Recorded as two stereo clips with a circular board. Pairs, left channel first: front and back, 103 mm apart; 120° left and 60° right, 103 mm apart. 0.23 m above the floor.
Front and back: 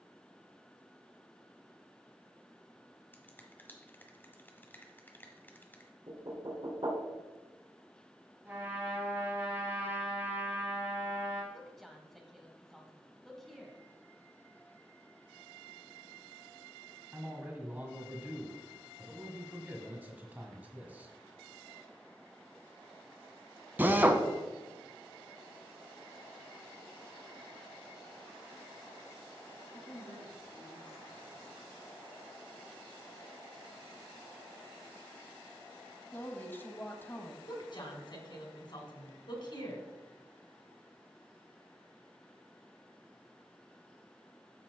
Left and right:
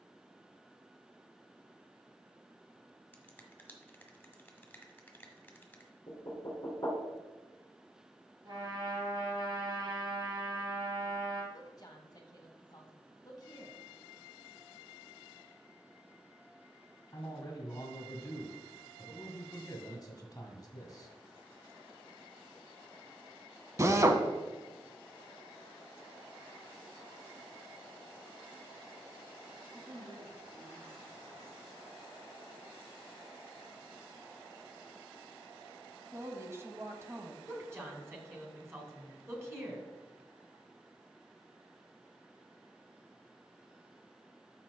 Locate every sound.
3.1 s a finger snap: 60° left, 1.2 m
6.1 s knocking: 165° left, 3 m
8.4 s a trumpet: 110° right, 3 m
11.5 s a woman speaking: 95° left, 1.3 m
17.1 s a man speaking: 120° left, 1.8 m
23.8 s a drill: 115° right, 0.7 m
29.7 s a woman speaking: 35° right, 2.5 m
36.1 s a woman speaking: 40° right, 1.0 m
37.5 s a woman speaking: 5° right, 2 m